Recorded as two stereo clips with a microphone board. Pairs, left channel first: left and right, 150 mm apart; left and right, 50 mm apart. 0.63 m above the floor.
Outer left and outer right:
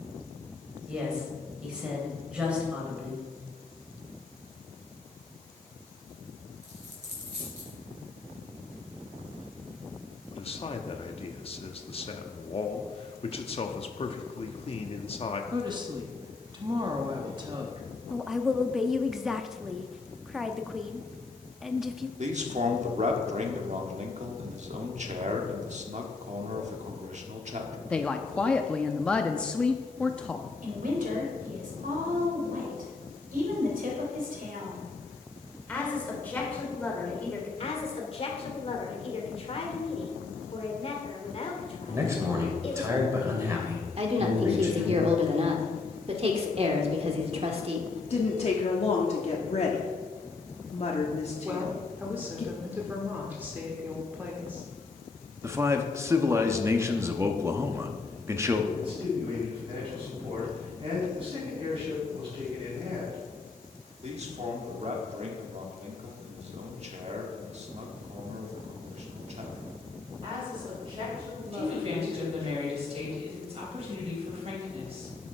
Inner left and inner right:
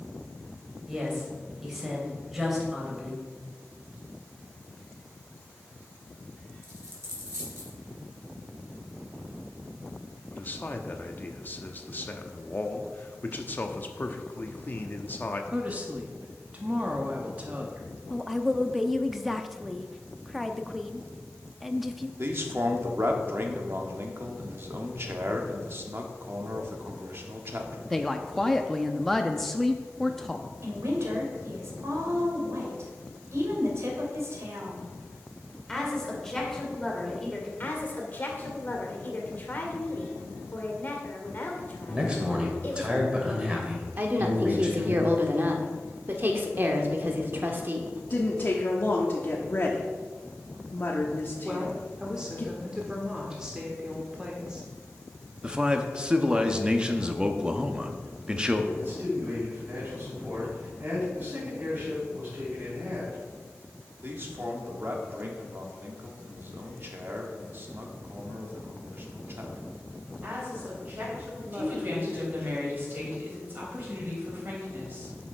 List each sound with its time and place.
0.9 s a woman speaking: 5° right (ahead or behind), 3 m
6.6 s a dropped coin: 50° right (ahead or behind), 2.5 m
10.3 s a man speaking: 40° left (ahead or behind), 0.8 m
15.5 s a woman speaking: 30° right (ahead or behind), 1.0 m
18.1 s a woman speaking: centre (ahead or behind), 0.7 m
22.2 s a man speaking: 50° right (ahead or behind), 1.3 m
27.9 s a woman speaking: 5° left (ahead or behind), 0.5 m
30.6 s a woman speaking: 65° right (ahead or behind), 2.5 m
35.7 s a woman speaking: 10° left (ahead or behind), 2.5 m
37.6 s a woman speaking: 40° left (ahead or behind), 2 m
41.9 s a man speaking: 20° right (ahead or behind), 2.5 m
44.0 s a woman speaking: 40° right (ahead or behind), 1.5 m
48.1 s a woman speaking: 45° left (ahead or behind), 1.1 m
51.5 s a woman speaking: 15° right (ahead or behind), 1.3 m
55.4 s a man speaking: 20° right (ahead or behind), 0.8 m
58.7 s a man speaking: 40° right (ahead or behind), 4 m
64.0 s a man speaking: 45° right (ahead or behind), 1.8 m
70.2 s a woman speaking: 35° right (ahead or behind), 3.5 m
71.5 s a woman speaking: 40° right (ahead or behind), 4 m